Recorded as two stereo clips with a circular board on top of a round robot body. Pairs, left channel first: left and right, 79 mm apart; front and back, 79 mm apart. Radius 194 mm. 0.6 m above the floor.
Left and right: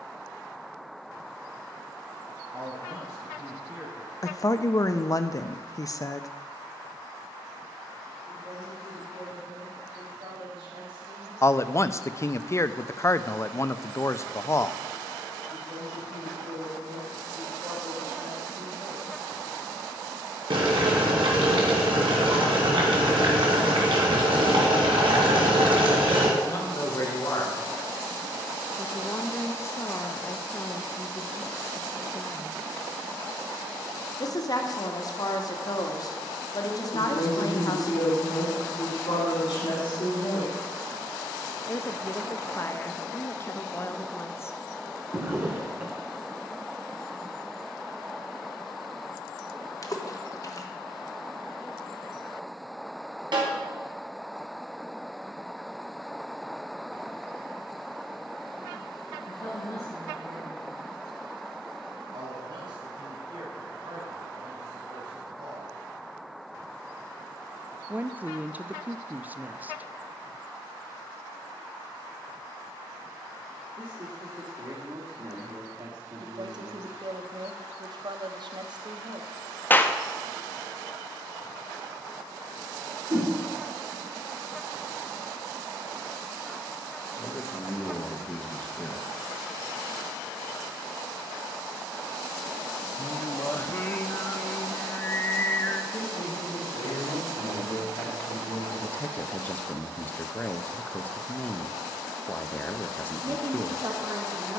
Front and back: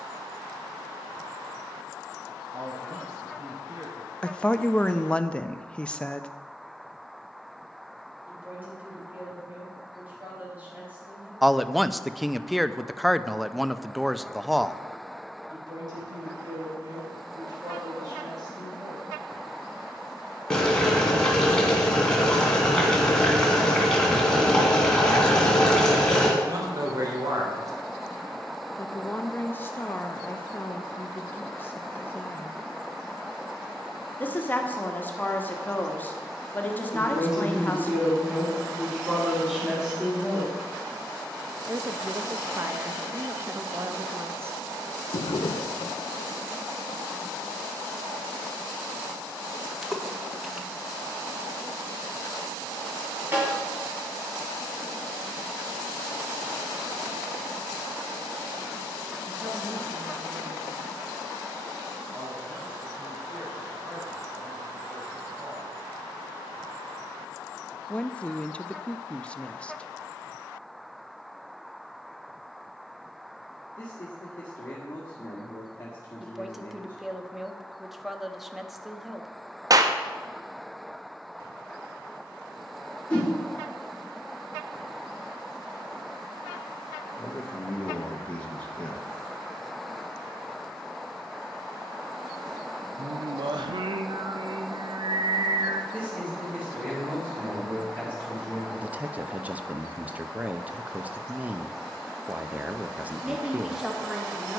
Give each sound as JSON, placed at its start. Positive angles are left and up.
{"t": 2.5, "sound": "a man speaking", "azimuth_deg": -150, "distance_m": 5.0}
{"t": 4.2, "sound": "a woman speaking", "azimuth_deg": 75, "distance_m": 0.7}
{"t": 8.3, "sound": "a woman speaking", "azimuth_deg": -110, "distance_m": 5.0}
{"t": 11.4, "sound": "a man speaking", "azimuth_deg": 90, "distance_m": 0.6}
{"t": 15.5, "sound": "a woman speaking", "azimuth_deg": -145, "distance_m": 4.5}
{"t": 20.5, "sound": "boiling", "azimuth_deg": -80, "distance_m": 2.0}
{"t": 26.4, "sound": "a man speaking", "azimuth_deg": 135, "distance_m": 2.5}
{"t": 28.8, "sound": "a woman speaking", "azimuth_deg": 55, "distance_m": 0.9}
{"t": 34.2, "sound": "a woman speaking", "azimuth_deg": 65, "distance_m": 1.5}
{"t": 36.9, "sound": "a woman speaking", "azimuth_deg": 100, "distance_m": 3.0}
{"t": 41.7, "sound": "a woman speaking", "azimuth_deg": 135, "distance_m": 0.8}
{"t": 45.1, "sound": "a drawer", "azimuth_deg": -25, "distance_m": 0.6}
{"t": 49.8, "sound": "a splash", "azimuth_deg": 100, "distance_m": 1.5}
{"t": 53.3, "sound": "a snare drum", "azimuth_deg": -115, "distance_m": 3.0}
{"t": 59.3, "sound": "a woman speaking", "azimuth_deg": 135, "distance_m": 4.5}
{"t": 62.1, "sound": "a man speaking", "azimuth_deg": -115, "distance_m": 4.0}
{"t": 67.9, "sound": "a woman speaking", "azimuth_deg": -55, "distance_m": 0.6}
{"t": 73.8, "sound": "a man speaking", "azimuth_deg": -60, "distance_m": 2.0}
{"t": 76.2, "sound": "a woman speaking", "azimuth_deg": -90, "distance_m": 1.1}
{"t": 79.7, "sound": "a clap", "azimuth_deg": 150, "distance_m": 1.0}
{"t": 83.1, "sound": "a whoosh", "azimuth_deg": -70, "distance_m": 3.0}
{"t": 87.2, "sound": "a man speaking", "azimuth_deg": 45, "distance_m": 1.3}
{"t": 93.0, "sound": "singing", "azimuth_deg": 155, "distance_m": 0.6}
{"t": 95.9, "sound": "a man speaking", "azimuth_deg": 110, "distance_m": 3.5}
{"t": 98.7, "sound": "a man speaking", "azimuth_deg": 130, "distance_m": 0.8}
{"t": 103.2, "sound": "a woman speaking", "azimuth_deg": -100, "distance_m": 1.4}